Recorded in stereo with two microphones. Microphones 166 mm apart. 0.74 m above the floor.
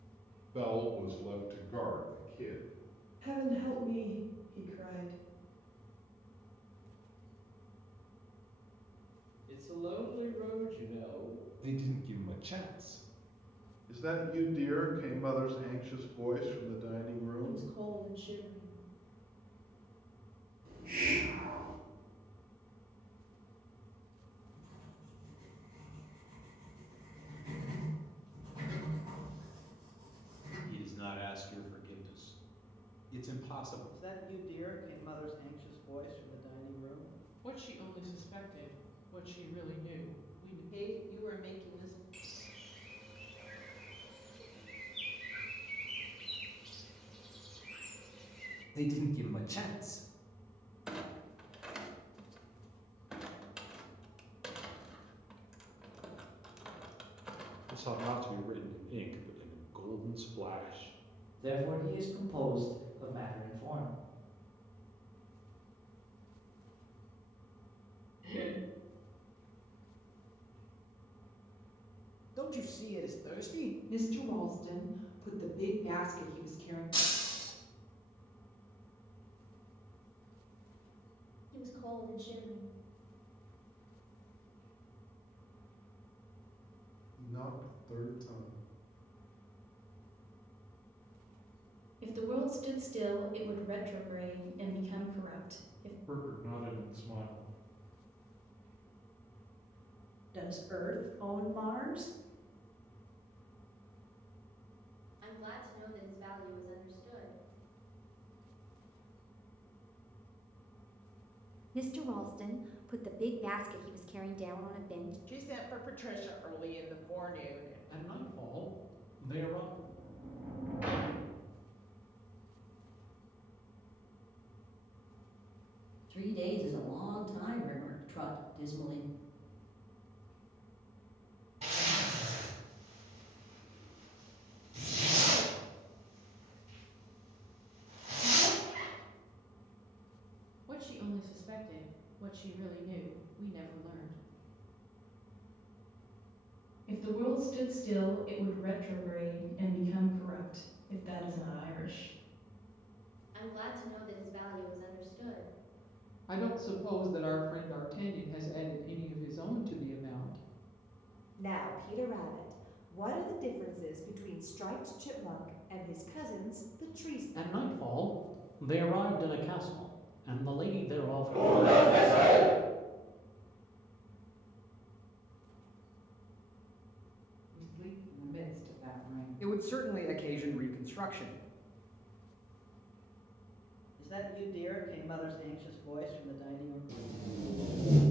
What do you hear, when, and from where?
0.5 s a man speaking: 40° right (ahead or behind), 0.9 m; by 2.6 s 50° left (ahead or behind), 1.4 m
3.2 s a woman speaking: 45° right (ahead or behind), 2 m
9.5 s a man speaking: 40° right (ahead or behind), 1.5 m
11.6 s a man speaking: 35° right (ahead or behind), 0.5 m
13.9 s a man speaking: 5° right (ahead or behind), 0.9 m
17.4 s a woman speaking: 35° right (ahead or behind), 1.6 m
20.6 s a hiss: 60° right (ahead or behind), 1.0 m
24.6 s writing: 25° right (ahead or behind), 1.9 m
30.7 s a man speaking: 25° left (ahead or behind), 0.9 m
33.9 s a man speaking: 35° left (ahead or behind), 0.7 m
37.4 s a woman speaking: 35° left (ahead or behind), 0.8 m
40.7 s a woman speaking: 45° left (ahead or behind), 1.2 m
42.1 s a bird: 5° left (ahead or behind), 0.5 m
48.8 s a man speaking: 20° left (ahead or behind), 0.8 m
50.9 s a clunk: 5° right (ahead or behind), 0.5 m
57.7 s a man speaking: 35° right (ahead or behind), 0.5 m
61.4 s a man speaking: 25° right (ahead or behind), 1.0 m
68.2 s laughter: 45° left (ahead or behind), 2 m
72.4 s a man speaking: 20° left (ahead or behind), 0.6 m
73.9 s a woman speaking: 35° left (ahead or behind), 1.5 m
76.9 s breaking glass: 30° left (ahead or behind), 0.9 m
81.5 s a woman speaking: 60° left (ahead or behind), 1.9 m
87.2 s a man speaking: 25° left (ahead or behind), 1.2 m
92.0 s a woman speaking: 40° right (ahead or behind), 1.1 m
96.1 s a man speaking: 10° right (ahead or behind), 0.8 m
100.3 s a woman speaking: 5° right (ahead or behind), 1.4 m
105.2 s a woman speaking: 30° right (ahead or behind), 2.0 m
111.7 s a woman speaking: 5° right (ahead or behind), 0.6 m
115.3 s a woman speaking: 10° left (ahead or behind), 0.9 m
117.9 s a man speaking: 25° left (ahead or behind), 1.1 m
119.7 s a sliding door: 10° right (ahead or behind), 0.9 m
126.1 s a woman speaking: 35° left (ahead or behind), 1.3 m
131.6 s a zipper: 40° right (ahead or behind), 1.7 m
138.6 s a zipper: 45° right (ahead or behind), 1.0 m
140.7 s a woman speaking: 25° right (ahead or behind), 0.6 m
146.9 s a woman speaking: 60° left (ahead or behind), 1.6 m
153.3 s a woman speaking: 45° right (ahead or behind), 1.5 m
156.3 s a woman speaking: 25° left (ahead or behind), 0.6 m
161.4 s a woman speaking: 50° left (ahead or behind), 1.2 m
167.3 s a man speaking: 20° left (ahead or behind), 0.7 m
171.3 s a shout: 40° right (ahead or behind), 1.3 m
177.5 s a woman speaking: 35° right (ahead or behind), 1.1 m
179.4 s a man speaking: 15° left (ahead or behind), 0.6 m
184.0 s a man speaking: 35° left (ahead or behind), 0.8 m
186.9 s tape being pulled: 50° right (ahead or behind), 1.8 m